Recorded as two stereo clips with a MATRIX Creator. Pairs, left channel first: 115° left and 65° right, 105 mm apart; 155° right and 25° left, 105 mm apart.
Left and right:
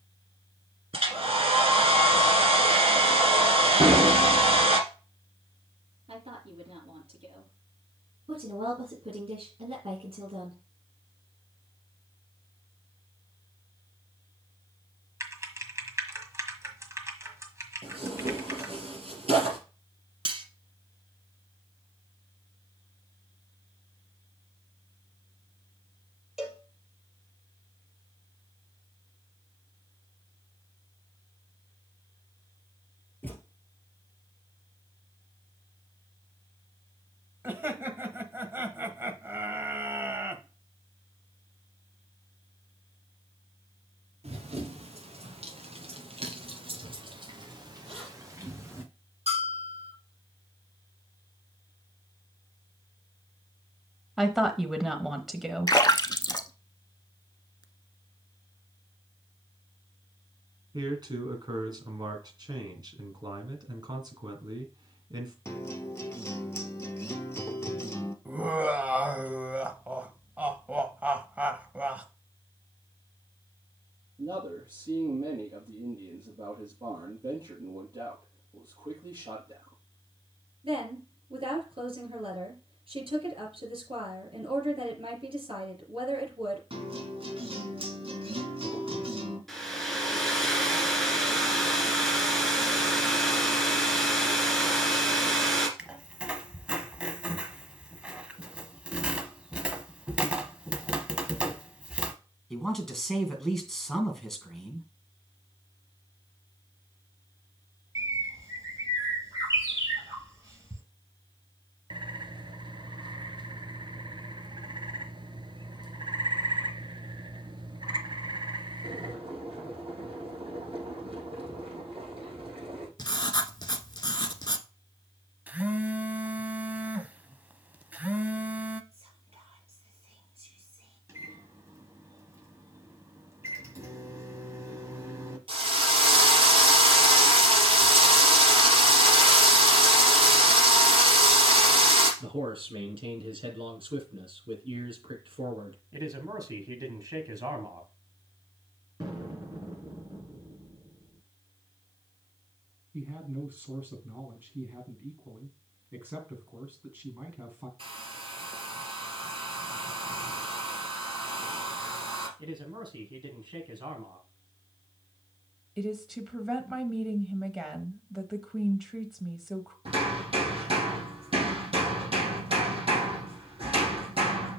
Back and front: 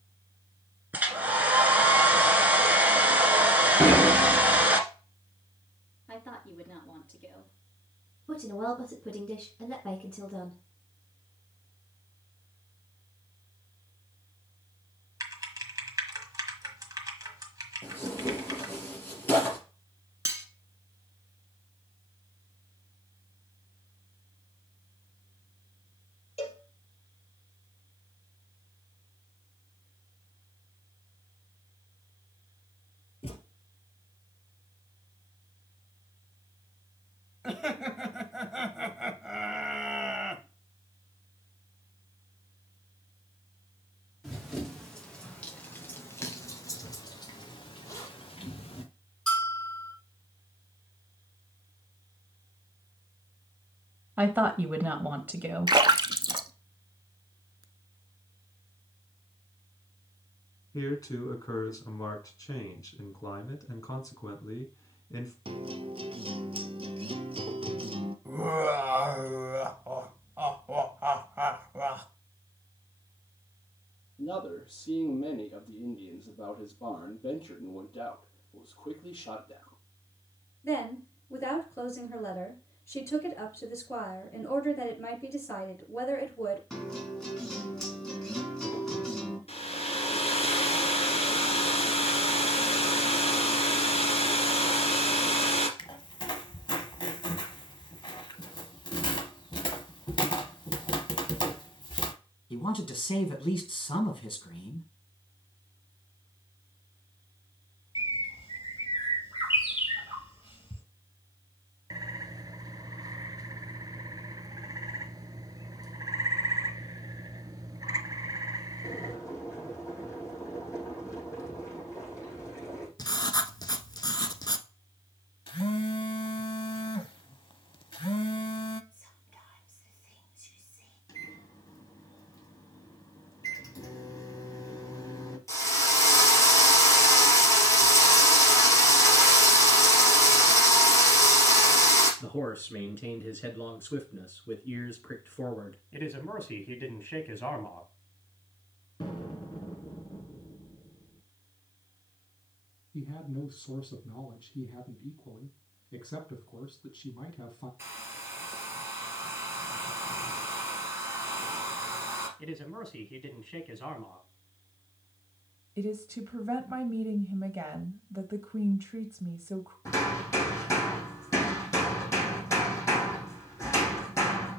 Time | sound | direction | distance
0.9 | a hair dryer | 50° right | 1.4 m
3.8 | dishes clattering | 85° right | 3 m
6.1 | a woman speaking | 85° right | 5 m
8.3 | a woman speaking | 80° right | 3.5 m
15.2 | typing on a keyboard | 15° right | 1.6 m
17.8 | tearing paper | 90° right | 4 m
20.2 | cutlery clinking | 40° right | 1.5 m
26.4 | a cowbell | 150° right | 3 m
33.2 | a thud | 175° right | 2 m
37.4 | laughter | 55° right | 1.3 m
44.2 | running footsteps | 65° right | 3 m
47.8 | keys jangling | 95° right | 5 m
49.3 | a bell | 75° right | 5.5 m
54.2 | a woman speaking | 15° left | 0.9 m
55.7 | a splash | 65° left | 0.7 m
60.7 | a man speaking | 110° right | 2.5 m
65.5 | a guitar | 50° left | 1.0 m
68.2 | laughter | 15° right | 1.0 m
74.2 | a man speaking | 115° right | 5 m
80.6 | a woman speaking | 95° right | 4 m
86.7 | a guitar | 75° right | 3.5 m
89.5 | a hair dryer | 160° right | 2 m
95.8 | a squeak | 145° right | 1.1 m
102.5 | a woman speaking | 160° right | 2.5 m
108.0 | a bird | 125° right | 6 m
111.9 | a bird | 30° right | 0.7 m
118.8 | boiling | 95° right | 4.5 m
123.0 | writing | 155° left | 0.9 m
125.5 | a phone buzzing | 140° right | 0.6 m
128.9 | whispering | 85° right | 5.5 m
131.1 | a microwave | 120° right | 1.6 m
135.5 | a drill | 100° right | 3.5 m
142.2 | a man speaking | 90° right | 3 m
145.9 | a man speaking | 100° right | 1.8 m
149.0 | an explosion | 120° right | 3.5 m
152.9 | a man speaking | 135° right | 2.5 m
157.8 | a hair dryer | 40° right | 1.6 m
162.4 | a man speaking | 75° right | 2.5 m
165.8 | a woman speaking | 15° left | 1.0 m
169.8 | hammering | 95° right | 4.5 m